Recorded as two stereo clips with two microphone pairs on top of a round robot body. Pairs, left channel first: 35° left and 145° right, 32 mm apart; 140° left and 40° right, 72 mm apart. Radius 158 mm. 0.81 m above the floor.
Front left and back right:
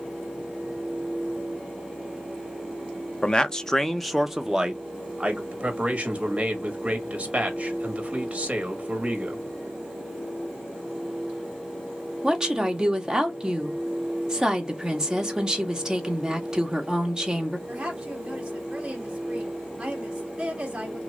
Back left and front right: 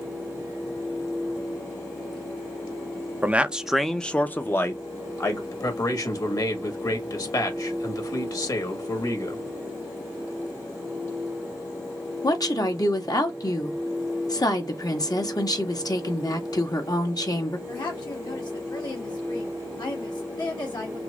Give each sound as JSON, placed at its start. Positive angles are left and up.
{"t": 3.2, "sound": "a man speaking", "azimuth_deg": 0, "distance_m": 0.8}
{"t": 5.5, "sound": "a man speaking", "azimuth_deg": 165, "distance_m": 1.7}
{"t": 12.2, "sound": "a woman speaking", "azimuth_deg": 150, "distance_m": 1.4}
{"t": 17.7, "sound": "a woman speaking", "azimuth_deg": 150, "distance_m": 1.7}